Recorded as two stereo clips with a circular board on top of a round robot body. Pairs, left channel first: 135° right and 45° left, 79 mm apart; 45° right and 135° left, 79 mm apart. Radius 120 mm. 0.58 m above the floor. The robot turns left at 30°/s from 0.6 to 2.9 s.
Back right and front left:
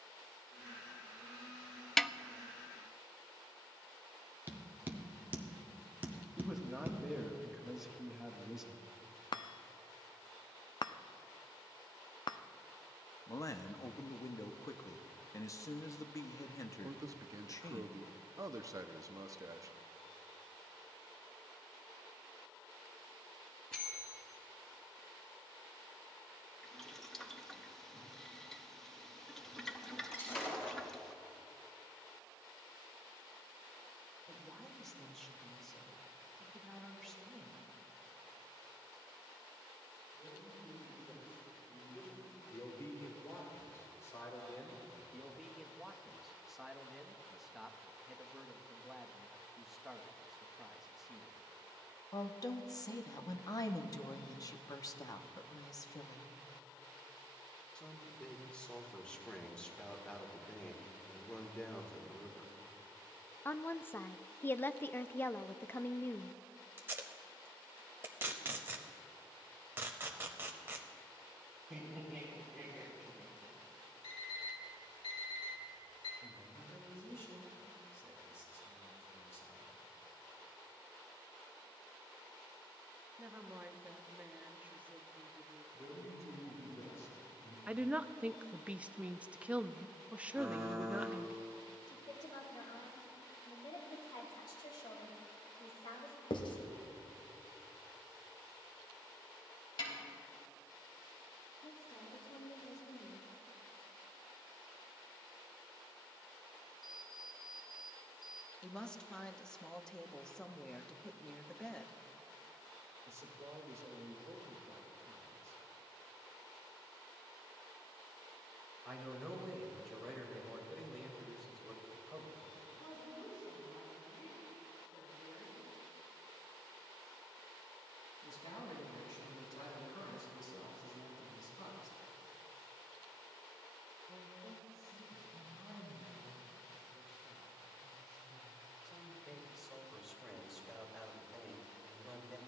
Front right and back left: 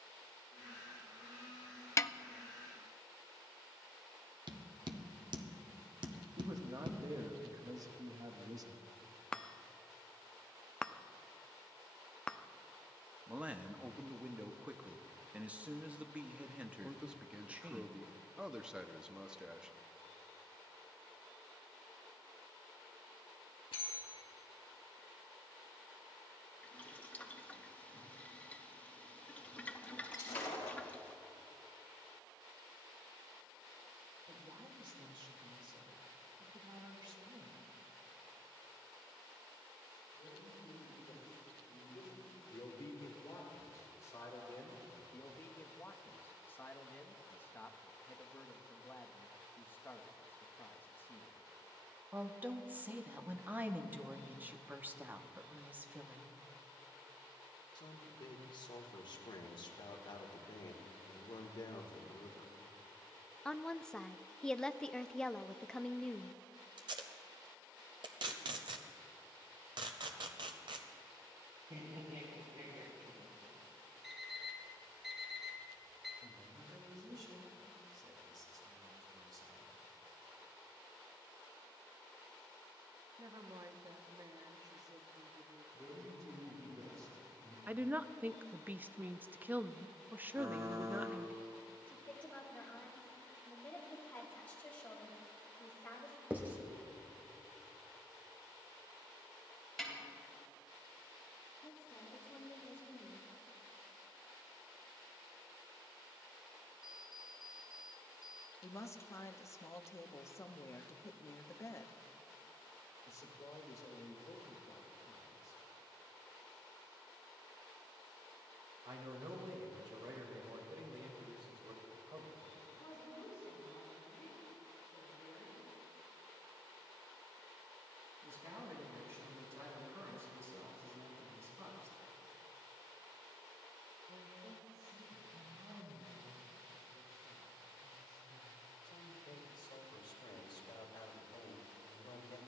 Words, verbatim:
He was not there because he had risen. Milan opened the window quickly, and as soon as the bee had entered, Porthos began to probe the other side of his mustache. But why this man should do so, he could not understand. The obedient Watkins sidled in. The obedient Watkins sidled in and stopped and averted from Gladwin, who started in surprise to see him. Oh, don't say that when I'm enduring it, she burst out, her eyes filling. Some big sulfur springs spout out of the vein and run down to the river. On one side, he had left the earth yellow with the coming noon. Another requisition, said Missus Moon to herself. Never mind that man, she said plaintively. Going to west. I do not think the beast means to kill me, or surely you would not need to. She picked him up in her arms, and the minute his head touched her shoulder, he was sound asleep. Next day, the tournament was renewed. We must find a small table somewhere to put near the bed. The supply was only over by the twins. I know no way in which a writer may more fittingly introduce his work to the public. Was Wilson not a dream? Said Jerry. His gallery depiction of the tidal currents of the Seltz is yet to be discussed. Oh, don't say that when I'm enduring it, she burst out, her eyes filling. Some big sulfur springs spout out of the vein and run down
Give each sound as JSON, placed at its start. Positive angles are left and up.
{"t": 2.0, "sound": "a snare drum", "azimuth_deg": -50, "distance_m": 0.5}
{"t": 4.5, "sound": "tapping", "azimuth_deg": 115, "distance_m": 0.8}
{"t": 6.4, "sound": "a man speaking", "azimuth_deg": 130, "distance_m": 1.3}
{"t": 9.3, "sound": "a chime", "azimuth_deg": -125, "distance_m": 0.5}
{"t": 13.3, "sound": "a man speaking", "azimuth_deg": -160, "distance_m": 0.8}
{"t": 16.8, "sound": "a man speaking", "azimuth_deg": 60, "distance_m": 0.8}
{"t": 23.7, "sound": "a bell", "azimuth_deg": -50, "distance_m": 2.0}
{"t": 26.6, "sound": "boiling", "azimuth_deg": -60, "distance_m": 1.2}
{"t": 30.1, "sound": "breaking glass", "azimuth_deg": -75, "distance_m": 3.5}
{"t": 34.3, "sound": "a man speaking", "azimuth_deg": 140, "distance_m": 2.0}
{"t": 40.1, "sound": "a man speaking", "azimuth_deg": -65, "distance_m": 4.0}
{"t": 42.5, "sound": "a man speaking", "azimuth_deg": -85, "distance_m": 3.0}
{"t": 45.1, "sound": "a man speaking", "azimuth_deg": -35, "distance_m": 1.1}
{"t": 52.1, "sound": "a woman speaking", "azimuth_deg": -160, "distance_m": 1.0}
{"t": 57.8, "sound": "a man speaking", "azimuth_deg": -60, "distance_m": 1.6}
{"t": 63.5, "sound": "a woman speaking", "azimuth_deg": -115, "distance_m": 0.6}
{"t": 66.8, "sound": "tape being pulled", "azimuth_deg": 110, "distance_m": 0.7}
{"t": 71.7, "sound": "laughter", "azimuth_deg": 130, "distance_m": 3.5}
{"t": 74.0, "sound": "an alarm clock", "azimuth_deg": -135, "distance_m": 2.5}
{"t": 76.2, "sound": "a man speaking", "azimuth_deg": 165, "distance_m": 6.0}
{"t": 83.2, "sound": "a woman speaking", "azimuth_deg": 110, "distance_m": 1.0}
{"t": 85.7, "sound": "a man speaking", "azimuth_deg": 175, "distance_m": 3.5}
{"t": 87.7, "sound": "a woman speaking", "azimuth_deg": 100, "distance_m": 0.6}
{"t": 90.3, "sound": "typing on a keyboard", "azimuth_deg": 130, "distance_m": 4.0}
{"t": 91.9, "sound": "a woman speaking", "azimuth_deg": -115, "distance_m": 3.0}
{"t": 96.3, "sound": "writing", "azimuth_deg": -155, "distance_m": 1.3}
{"t": 99.8, "sound": "a snare drum", "azimuth_deg": -130, "distance_m": 3.5}
{"t": 101.6, "sound": "a woman speaking", "azimuth_deg": -105, "distance_m": 2.0}
{"t": 106.8, "sound": "an alarm clock", "azimuth_deg": 135, "distance_m": 5.5}
{"t": 108.6, "sound": "a woman speaking", "azimuth_deg": -60, "distance_m": 0.9}
{"t": 113.0, "sound": "a man speaking", "azimuth_deg": -5, "distance_m": 1.7}
{"t": 118.8, "sound": "a man speaking", "azimuth_deg": 135, "distance_m": 4.0}
{"t": 122.6, "sound": "a woman speaking", "azimuth_deg": -100, "distance_m": 6.0}
{"t": 128.2, "sound": "a man speaking", "azimuth_deg": -170, "distance_m": 5.5}
{"t": 134.1, "sound": "a woman speaking", "azimuth_deg": 140, "distance_m": 3.0}
{"t": 138.8, "sound": "a man speaking", "azimuth_deg": -40, "distance_m": 2.5}